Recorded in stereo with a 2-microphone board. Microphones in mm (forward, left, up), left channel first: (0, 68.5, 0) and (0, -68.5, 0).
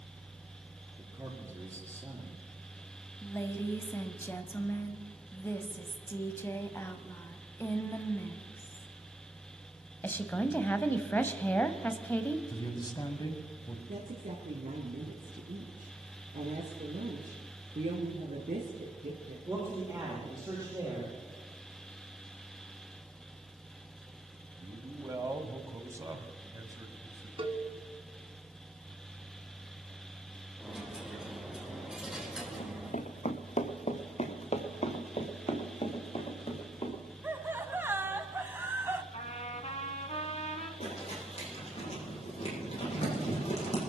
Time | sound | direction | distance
1.0 | a man speaking | 20° right (ahead or behind) | 5 m
3.2 | a woman speaking | 15° left (ahead or behind) | 1.0 m
10.0 | a woman speaking | 15° left (ahead or behind) | 0.9 m
12.5 | a man speaking | 30° left (ahead or behind) | 1.7 m
13.9 | a woman speaking | 70° right (ahead or behind) | 3 m
19.5 | a man speaking | 25° right (ahead or behind) | 7.5 m
24.6 | a man speaking | 20° right (ahead or behind) | 1.6 m
27.4 | a cowbell | 45° right (ahead or behind) | 1.8 m
30.6 | a dropped coin | 5° right (ahead or behind) | 4 m
32.6 | running footsteps | 70° left (ahead or behind) | 1.1 m
37.2 | laughter | 15° right (ahead or behind) | 1.4 m
39.1 | a trumpet | 55° left (ahead or behind) | 2.5 m
40.8 | crumpling | 50° left (ahead or behind) | 8.5 m